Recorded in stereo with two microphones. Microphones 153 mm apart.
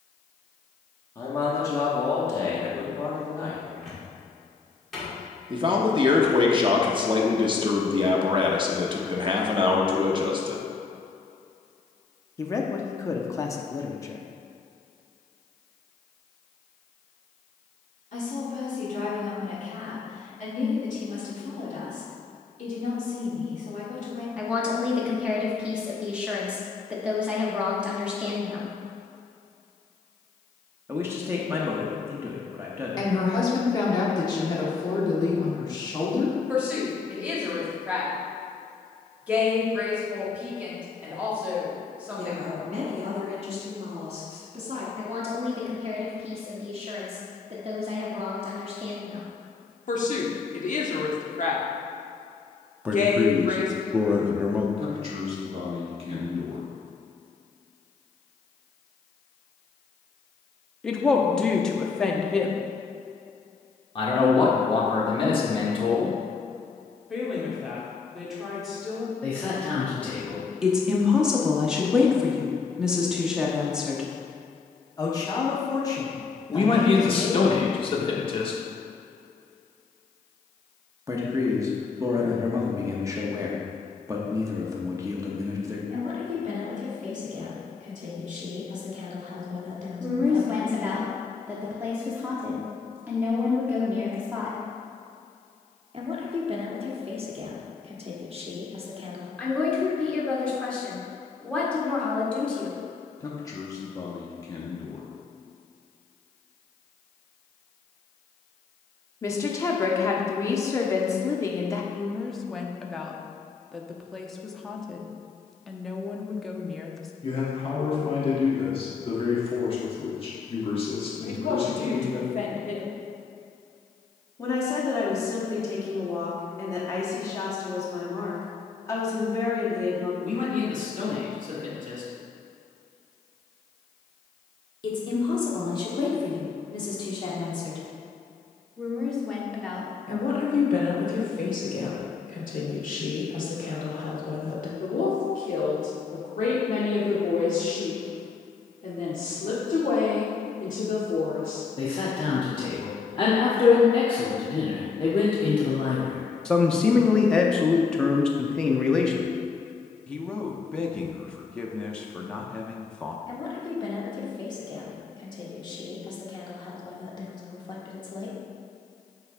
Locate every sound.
1.1 s a man speaking: 20° left (ahead or behind), 1.1 m
3.8 s a cupboard door: centre (ahead or behind), 2.0 m
5.5 s a man speaking: 30° right (ahead or behind), 0.7 m
12.4 s a man speaking: 20° left (ahead or behind), 0.6 m
18.1 s a woman speaking: 55° left (ahead or behind), 1.9 m
24.4 s a woman speaking: 5° right (ahead or behind), 1.0 m
30.9 s a man speaking: 15° right (ahead or behind), 0.8 m
33.0 s a woman speaking: 25° left (ahead or behind), 1.3 m
36.5 s a woman speaking: 10° right (ahead or behind), 1.5 m
42.2 s a woman speaking: 45° right (ahead or behind), 1.0 m
45.0 s a woman speaking: 40° right (ahead or behind), 0.8 m
49.9 s a woman speaking: 55° left (ahead or behind), 0.9 m
52.9 s a man speaking: 10° right (ahead or behind), 0.6 m
54.8 s a man speaking: 40° right (ahead or behind), 1.7 m
60.8 s a woman speaking: 5° left (ahead or behind), 0.6 m
64.0 s a man speaking: 35° left (ahead or behind), 1.2 m
67.1 s a woman speaking: centre (ahead or behind), 1.1 m
69.2 s a man speaking: 10° left (ahead or behind), 1.3 m
70.6 s a woman speaking: 5° right (ahead or behind), 0.9 m
75.0 s a man speaking: 25° left (ahead or behind), 1.2 m
76.5 s a man speaking: 35° left (ahead or behind), 1.0 m
81.1 s a man speaking: 20° right (ahead or behind), 0.8 m
85.9 s a woman speaking: 55° right (ahead or behind), 1.8 m
90.0 s a woman speaking: 15° right (ahead or behind), 0.8 m
95.9 s a woman speaking: 40° right (ahead or behind), 1.0 m
99.4 s a woman speaking: 5° left (ahead or behind), 1.5 m
103.2 s a man speaking: 20° left (ahead or behind), 0.7 m
109.2 s a woman speaking: 20° left (ahead or behind), 0.8 m
111.9 s a woman speaking: centre (ahead or behind), 0.6 m
117.2 s a man speaking: 35° left (ahead or behind), 1.5 m
121.2 s a woman speaking: 55° left (ahead or behind), 1.0 m
124.4 s a woman speaking: 20° left (ahead or behind), 1.3 m
130.2 s a man speaking: 55° right (ahead or behind), 2 m
134.8 s a woman speaking: 30° left (ahead or behind), 1.5 m
138.8 s a woman speaking: 5° left (ahead or behind), 1.3 m
140.1 s a woman speaking: 60° left (ahead or behind), 1.6 m
144.8 s a woman speaking: 60° left (ahead or behind), 1.1 m
151.8 s a man speaking: 30° left (ahead or behind), 0.9 m
156.4 s a man speaking: 5° left (ahead or behind), 0.5 m
160.1 s a man speaking: 5° left (ahead or behind), 0.5 m
163.3 s a woman speaking: 30° left (ahead or behind), 1.3 m